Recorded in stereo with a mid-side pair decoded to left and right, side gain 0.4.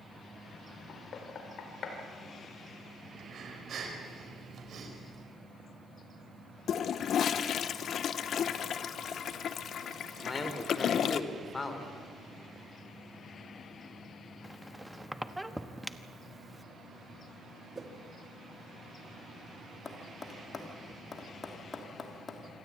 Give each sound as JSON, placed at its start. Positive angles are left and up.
{"t": 0.9, "sound": "knocking", "azimuth_deg": 60, "distance_m": 3.5}
{"t": 3.2, "sound": "breathing", "azimuth_deg": -60, "distance_m": 4.0}
{"t": 6.7, "sound": "a toilet flushing", "azimuth_deg": 65, "distance_m": 0.8}
{"t": 10.2, "sound": "a man speaking", "azimuth_deg": 30, "distance_m": 4.0}
{"t": 14.4, "sound": "a squeak", "azimuth_deg": -5, "distance_m": 1.2}
{"t": 17.8, "sound": "a whoosh", "azimuth_deg": -35, "distance_m": 2.5}
{"t": 19.9, "sound": "tapping", "azimuth_deg": 40, "distance_m": 3.0}